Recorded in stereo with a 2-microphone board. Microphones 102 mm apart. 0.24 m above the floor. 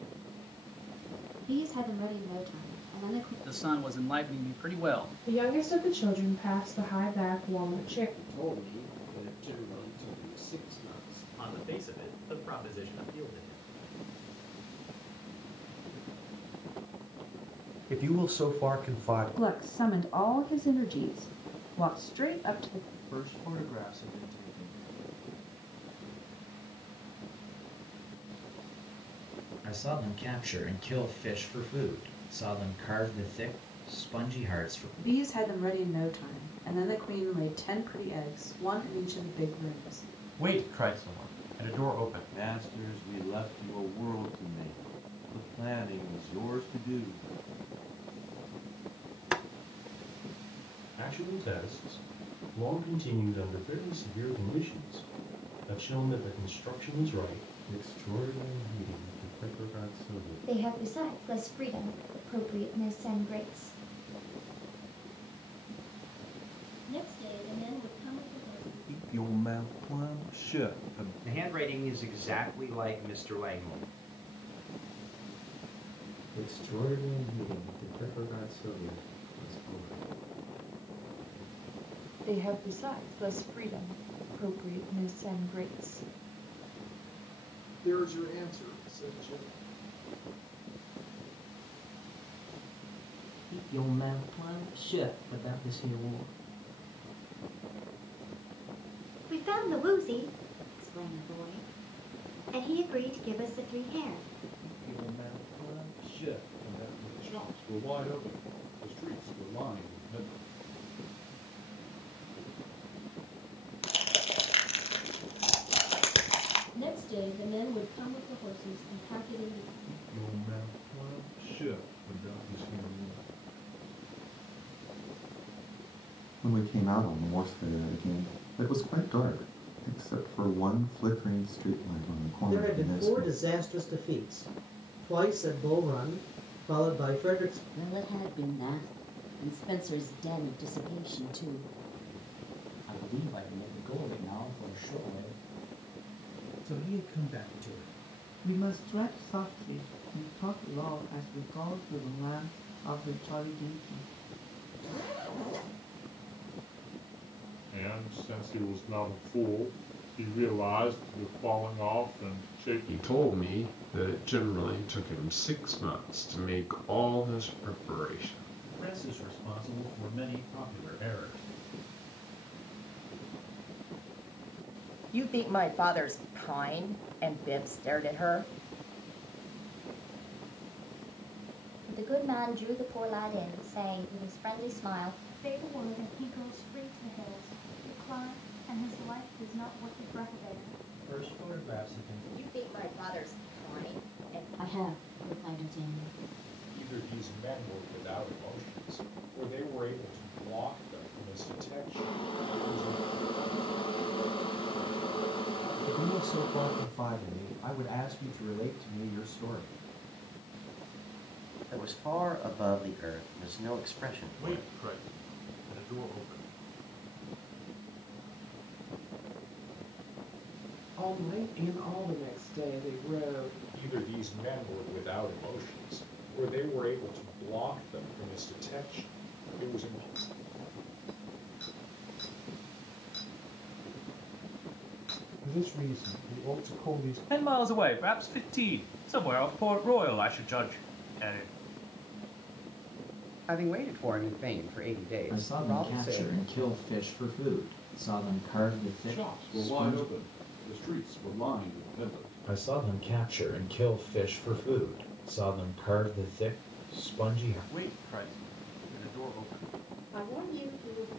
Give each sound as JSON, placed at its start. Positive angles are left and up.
{"t": 1.4, "sound": "a woman speaking", "side_deg": -40, "distance_m": 2.5}
{"t": 3.5, "sound": "a man speaking", "side_deg": -5, "distance_m": 0.9}
{"t": 5.3, "sound": "a woman speaking", "side_deg": 35, "distance_m": 3.5}
{"t": 8.2, "sound": "a man speaking", "side_deg": 60, "distance_m": 4.0}
{"t": 11.4, "sound": "a man speaking", "side_deg": 20, "distance_m": 2.5}
{"t": 17.9, "sound": "a man speaking", "side_deg": -15, "distance_m": 1.0}
{"t": 19.4, "sound": "a woman speaking", "side_deg": 45, "distance_m": 1.4}
{"t": 22.9, "sound": "a man speaking", "side_deg": 35, "distance_m": 1.4}
{"t": 29.6, "sound": "a man speaking", "side_deg": 0, "distance_m": 3.5}
{"t": 35.0, "sound": "a woman speaking", "side_deg": 30, "distance_m": 2.0}
{"t": 40.4, "sound": "a man speaking", "side_deg": -30, "distance_m": 1.5}
{"t": 42.3, "sound": "a man speaking", "side_deg": 25, "distance_m": 1.2}
{"t": 49.3, "sound": "boiling", "side_deg": -10, "distance_m": 0.5}
{"t": 51.0, "sound": "a man speaking", "side_deg": 55, "distance_m": 3.5}
{"t": 57.7, "sound": "a man speaking", "side_deg": 10, "distance_m": 1.4}
{"t": 60.5, "sound": "a woman speaking", "side_deg": -10, "distance_m": 1.6}
{"t": 66.9, "sound": "a woman speaking", "side_deg": 55, "distance_m": 5.0}
{"t": 68.9, "sound": "a man speaking", "side_deg": 30, "distance_m": 1.2}
{"t": 71.2, "sound": "a man speaking", "side_deg": -15, "distance_m": 2.5}
{"t": 76.3, "sound": "a man speaking", "side_deg": 55, "distance_m": 2.5}
{"t": 82.3, "sound": "a woman speaking", "side_deg": -20, "distance_m": 1.1}
{"t": 87.8, "sound": "a woman speaking", "side_deg": 45, "distance_m": 3.0}
{"t": 93.5, "sound": "a man speaking", "side_deg": 50, "distance_m": 2.5}
{"t": 99.3, "sound": "a woman speaking", "side_deg": -15, "distance_m": 3.0}
{"t": 104.6, "sound": "a man speaking", "side_deg": 55, "distance_m": 4.5}
{"t": 107.2, "sound": "a man speaking", "side_deg": 15, "distance_m": 3.0}
{"t": 113.8, "sound": "crushing", "side_deg": 75, "distance_m": 0.8}
{"t": 116.8, "sound": "a woman speaking", "side_deg": 45, "distance_m": 1.8}
{"t": 119.9, "sound": "a man speaking", "side_deg": -20, "distance_m": 3.5}
{"t": 126.4, "sound": "a man speaking", "side_deg": 45, "distance_m": 2.0}
{"t": 132.5, "sound": "a man speaking", "side_deg": -40, "distance_m": 3.5}
{"t": 137.8, "sound": "a woman speaking", "side_deg": 45, "distance_m": 1.7}
{"t": 142.9, "sound": "a man speaking", "side_deg": 45, "distance_m": 1.7}
{"t": 146.7, "sound": "a man speaking", "side_deg": 30, "distance_m": 3.5}
{"t": 148.4, "sound": "a man speaking", "side_deg": 55, "distance_m": 1.9}
{"t": 154.8, "sound": "a zipper", "side_deg": 50, "distance_m": 3.5}
{"t": 157.7, "sound": "a man speaking", "side_deg": 55, "distance_m": 3.0}
{"t": 162.9, "sound": "a man speaking", "side_deg": 25, "distance_m": 2.5}
{"t": 168.6, "sound": "a man speaking", "side_deg": 40, "distance_m": 4.5}
{"t": 175.1, "sound": "a woman speaking", "side_deg": 20, "distance_m": 1.0}
{"t": 181.9, "sound": "a woman speaking", "side_deg": -30, "distance_m": 1.2}
{"t": 185.4, "sound": "a woman speaking", "side_deg": 20, "distance_m": 2.5}
{"t": 190.9, "sound": "a man speaking", "side_deg": 55, "distance_m": 4.5}
{"t": 192.3, "sound": "a woman speaking", "side_deg": 35, "distance_m": 3.5}
{"t": 194.6, "sound": "a woman speaking", "side_deg": -5, "distance_m": 1.6}
{"t": 196.7, "sound": "a man speaking", "side_deg": 40, "distance_m": 4.0}
{"t": 201.9, "sound": "boiling", "side_deg": 55, "distance_m": 0.8}
{"t": 205.9, "sound": "a man speaking", "side_deg": 40, "distance_m": 2.5}
{"t": 211.7, "sound": "a man speaking", "side_deg": -10, "distance_m": 1.4}
{"t": 214.4, "sound": "a man speaking", "side_deg": -30, "distance_m": 2.5}
{"t": 221.0, "sound": "a woman speaking", "side_deg": -25, "distance_m": 3.0}
{"t": 223.8, "sound": "a man speaking", "side_deg": 40, "distance_m": 3.5}
{"t": 230.2, "sound": "a clink", "side_deg": 20, "distance_m": 2.5}
{"t": 235.4, "sound": "a man speaking", "side_deg": -20, "distance_m": 1.2}
{"t": 237.3, "sound": "a man speaking", "side_deg": 25, "distance_m": 1.0}
{"t": 243.5, "sound": "a man speaking", "side_deg": -15, "distance_m": 0.9}
{"t": 245.3, "sound": "a man speaking", "side_deg": 45, "distance_m": 1.6}
{"t": 249.0, "sound": "a man speaking", "side_deg": 50, "distance_m": 3.0}
{"t": 252.5, "sound": "a man speaking", "side_deg": 50, "distance_m": 4.5}
{"t": 257.7, "sound": "a man speaking", "side_deg": 35, "distance_m": 1.2}
{"t": 260.1, "sound": "a woman speaking", "side_deg": 35, "distance_m": 4.5}